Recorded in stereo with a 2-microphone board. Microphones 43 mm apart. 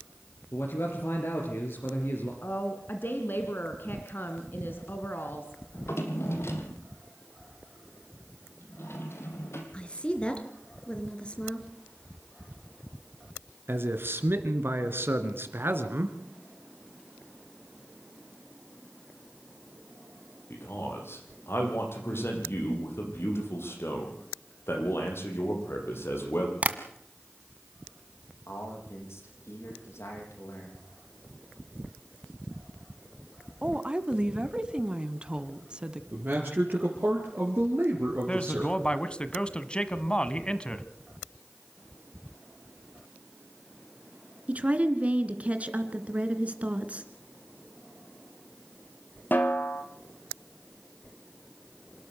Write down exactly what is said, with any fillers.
What you have to find out is whether he is... Oh, a day laborer can't come in his overalls. I see that, with another smile. As if smitten by a sudden spasm. Because I want to present you with a beautiful stone that will answer your purpose as well. All of his eager desire to learn. Oh, I believe everything I am told, said the... The master took a part of the labor of There's the, the door by which the ghost of Jacob Marley entered. He tried in vain to catch up the thread of his thoughts.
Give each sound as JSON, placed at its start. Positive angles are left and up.
{"t": 0.5, "sound": "a man speaking", "side_deg": 65, "distance_m": 3.5}
{"t": 2.4, "sound": "a woman speaking", "side_deg": 50, "distance_m": 2.0}
{"t": 5.7, "sound": "a drawer", "side_deg": 75, "distance_m": 4.0}
{"t": 9.7, "sound": "a woman speaking", "side_deg": 25, "distance_m": 3.5}
{"t": 13.7, "sound": "a man speaking", "side_deg": -60, "distance_m": 2.5}
{"t": 20.5, "sound": "a man speaking", "side_deg": 65, "distance_m": 7.0}
{"t": 26.6, "sound": "tapping", "side_deg": -35, "distance_m": 1.9}
{"t": 28.5, "sound": "a man speaking", "side_deg": 80, "distance_m": 8.5}
{"t": 33.6, "sound": "a woman speaking", "side_deg": -25, "distance_m": 1.2}
{"t": 36.1, "sound": "a man speaking", "side_deg": -45, "distance_m": 4.0}
{"t": 38.3, "sound": "a man speaking", "side_deg": 20, "distance_m": 1.5}
{"t": 44.5, "sound": "a woman speaking", "side_deg": -30, "distance_m": 2.5}
{"t": 49.3, "sound": "a snare drum", "side_deg": 45, "distance_m": 2.0}